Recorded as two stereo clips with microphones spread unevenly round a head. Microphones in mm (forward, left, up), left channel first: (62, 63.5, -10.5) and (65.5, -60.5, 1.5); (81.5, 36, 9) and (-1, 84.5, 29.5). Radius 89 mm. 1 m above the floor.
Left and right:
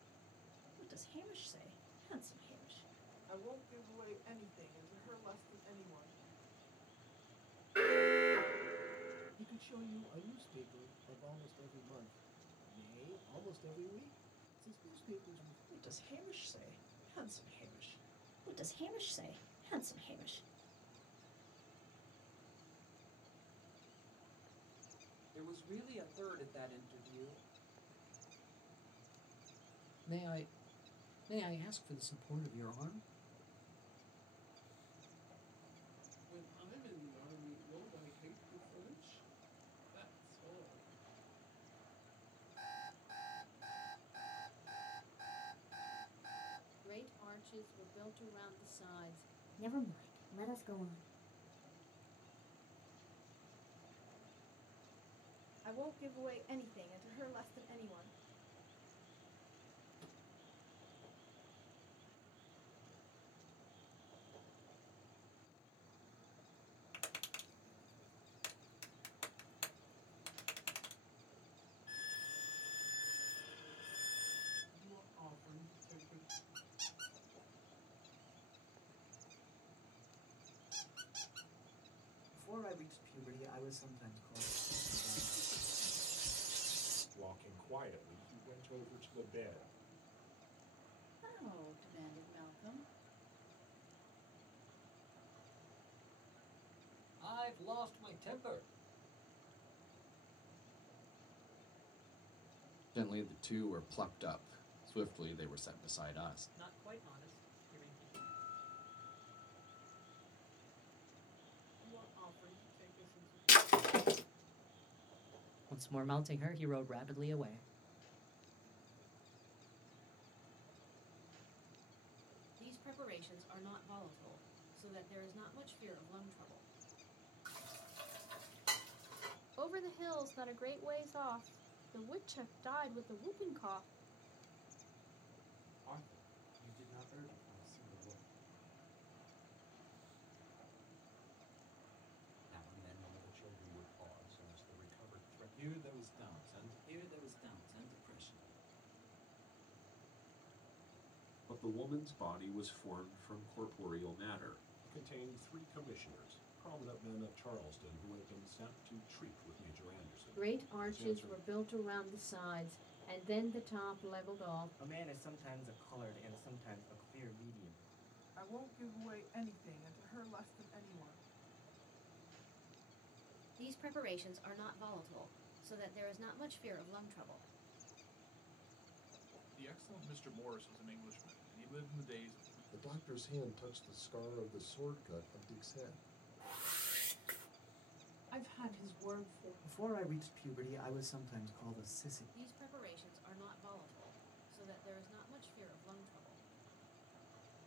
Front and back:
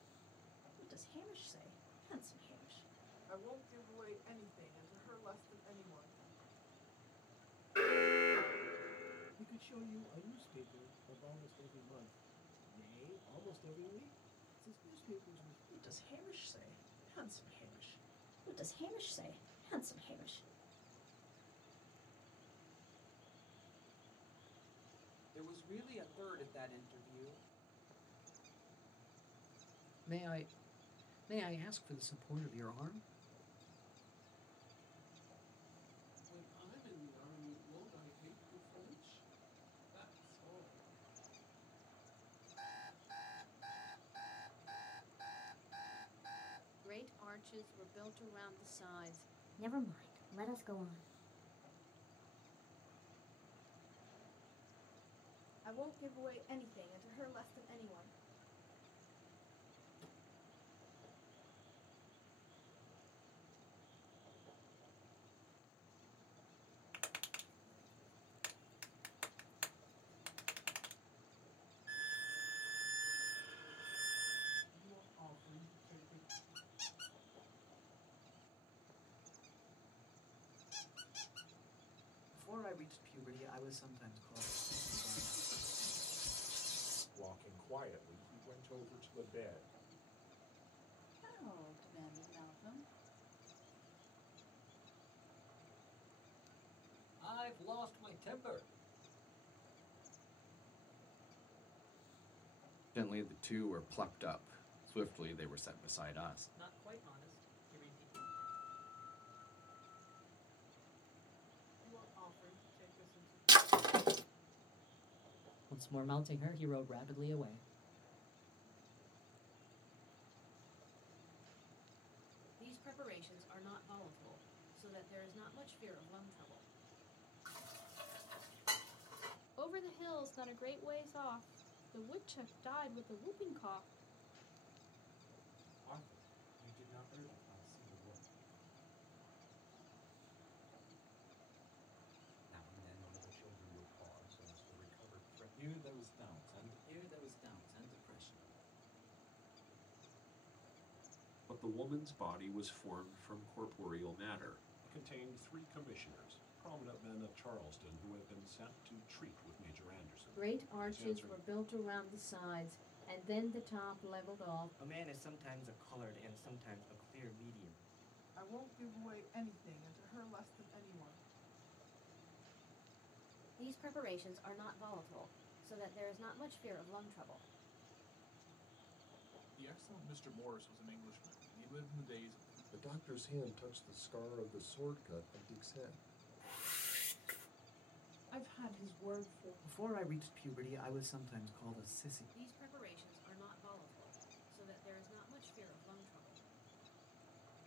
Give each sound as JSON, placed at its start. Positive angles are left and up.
{"t": 0.8, "sound": "a woman speaking", "azimuth_deg": -130, "distance_m": 0.8}
{"t": 3.3, "sound": "a woman speaking", "azimuth_deg": -55, "distance_m": 2.0}
{"t": 7.8, "sound": "an alarm", "azimuth_deg": -15, "distance_m": 1.4}
{"t": 9.4, "sound": "a man speaking", "azimuth_deg": -30, "distance_m": 0.5}
{"t": 15.7, "sound": "a woman speaking", "azimuth_deg": -60, "distance_m": 2.0}
{"t": 18.5, "sound": "a woman speaking", "azimuth_deg": -55, "distance_m": 1.4}
{"t": 25.3, "sound": "a woman speaking", "azimuth_deg": -50, "distance_m": 1.3}
{"t": 30.1, "sound": "a man speaking", "azimuth_deg": 45, "distance_m": 0.7}
{"t": 36.3, "sound": "a woman speaking", "azimuth_deg": -70, "distance_m": 1.2}
{"t": 42.6, "sound": "an alarm clock", "azimuth_deg": -70, "distance_m": 1.7}
{"t": 46.8, "sound": "a woman speaking", "azimuth_deg": 50, "distance_m": 0.6}
{"t": 49.6, "sound": "a woman speaking", "azimuth_deg": 65, "distance_m": 0.9}
{"t": 55.6, "sound": "a woman speaking", "azimuth_deg": -60, "distance_m": 1.1}
{"t": 60.0, "sound": "a microwave", "azimuth_deg": -35, "distance_m": 0.8}
{"t": 66.9, "sound": "tapping", "azimuth_deg": 65, "distance_m": 1.1}
{"t": 71.9, "sound": "a violin", "azimuth_deg": 100, "distance_m": 0.7}
{"t": 74.7, "sound": "a man speaking", "azimuth_deg": -60, "distance_m": 1.9}
{"t": 76.3, "sound": "a squeak", "azimuth_deg": -35, "distance_m": 1.4}
{"t": 82.3, "sound": "a man speaking", "azimuth_deg": 40, "distance_m": 1.3}
{"t": 84.3, "sound": "a bird", "azimuth_deg": -90, "distance_m": 1.2}
{"t": 87.1, "sound": "a man speaking", "azimuth_deg": -65, "distance_m": 1.6}
{"t": 91.2, "sound": "a woman speaking", "azimuth_deg": -60, "distance_m": 1.1}
{"t": 97.2, "sound": "a man speaking", "azimuth_deg": -40, "distance_m": 1.6}
{"t": 103.0, "sound": "a man speaking", "azimuth_deg": 40, "distance_m": 0.7}
{"t": 106.6, "sound": "a man speaking", "azimuth_deg": -140, "distance_m": 0.8}
{"t": 108.1, "sound": "a guitar", "azimuth_deg": -65, "distance_m": 1.9}
{"t": 111.8, "sound": "a man speaking", "azimuth_deg": -85, "distance_m": 1.5}
{"t": 113.5, "sound": "breaking glass", "azimuth_deg": 120, "distance_m": 0.6}
{"t": 115.7, "sound": "a man speaking", "azimuth_deg": 0, "distance_m": 0.6}
{"t": 122.6, "sound": "a woman speaking", "azimuth_deg": -45, "distance_m": 1.3}
{"t": 127.5, "sound": "dishes clattering", "azimuth_deg": -145, "distance_m": 0.5}
{"t": 129.6, "sound": "a woman speaking", "azimuth_deg": -25, "distance_m": 0.5}
{"t": 135.9, "sound": "a man speaking", "azimuth_deg": -45, "distance_m": 1.8}
{"t": 142.5, "sound": "a man speaking", "azimuth_deg": -65, "distance_m": 2.0}
{"t": 145.6, "sound": "a man speaking", "azimuth_deg": -60, "distance_m": 1.8}
{"t": 146.9, "sound": "a man speaking", "azimuth_deg": -70, "distance_m": 1.7}
{"t": 151.5, "sound": "a man speaking", "azimuth_deg": 55, "distance_m": 1.1}
{"t": 154.8, "sound": "a man speaking", "azimuth_deg": 45, "distance_m": 1.2}
{"t": 160.4, "sound": "a woman speaking", "azimuth_deg": 20, "distance_m": 0.7}
{"t": 164.8, "sound": "a man speaking", "azimuth_deg": 40, "distance_m": 1.0}
{"t": 168.4, "sound": "a woman speaking", "azimuth_deg": 20, "distance_m": 1.3}
{"t": 173.6, "sound": "a woman speaking", "azimuth_deg": -90, "distance_m": 0.6}
{"t": 179.6, "sound": "a man speaking", "azimuth_deg": 15, "distance_m": 1.0}
{"t": 182.7, "sound": "a man speaking", "azimuth_deg": 35, "distance_m": 1.1}
{"t": 186.4, "sound": "a whoosh", "azimuth_deg": -40, "distance_m": 1.4}
{"t": 188.3, "sound": "a woman speaking", "azimuth_deg": -85, "distance_m": 1.4}
{"t": 189.6, "sound": "a man speaking", "azimuth_deg": 35, "distance_m": 1.1}
{"t": 192.3, "sound": "a woman speaking", "azimuth_deg": -35, "distance_m": 1.0}